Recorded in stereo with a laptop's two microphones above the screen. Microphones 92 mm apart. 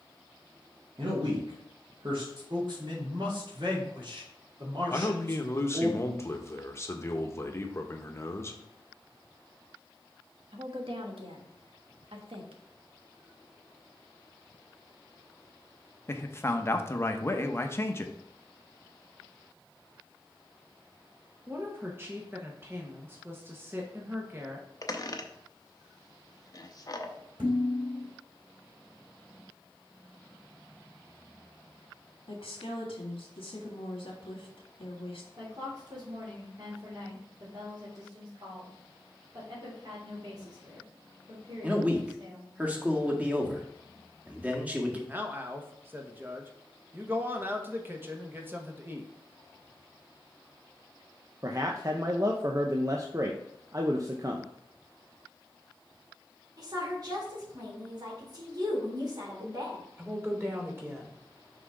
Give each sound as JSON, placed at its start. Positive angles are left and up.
{"t": 1.0, "sound": "a man speaking", "side_deg": -65, "distance_m": 1.6}
{"t": 2.4, "sound": "a man speaking", "side_deg": -60, "distance_m": 2.5}
{"t": 4.9, "sound": "a man speaking", "side_deg": 30, "distance_m": 1.1}
{"t": 10.5, "sound": "a woman speaking", "side_deg": -75, "distance_m": 1.2}
{"t": 16.1, "sound": "a man speaking", "side_deg": 30, "distance_m": 0.9}
{"t": 21.5, "sound": "a woman speaking", "side_deg": -25, "distance_m": 1.1}
{"t": 24.8, "sound": "a squeak", "side_deg": 45, "distance_m": 0.8}
{"t": 27.4, "sound": "dishes clattering", "side_deg": -60, "distance_m": 4.0}
{"t": 32.3, "sound": "a woman speaking", "side_deg": 75, "distance_m": 1.8}
{"t": 35.4, "sound": "a woman speaking", "side_deg": -50, "distance_m": 2.5}
{"t": 41.6, "sound": "a man speaking", "side_deg": -15, "distance_m": 1.7}
{"t": 45.1, "sound": "a man speaking", "side_deg": -25, "distance_m": 1.2}
{"t": 51.4, "sound": "a man speaking", "side_deg": -40, "distance_m": 0.6}
{"t": 56.6, "sound": "a woman speaking", "side_deg": -50, "distance_m": 1.9}
{"t": 60.0, "sound": "a woman speaking", "side_deg": -25, "distance_m": 3.0}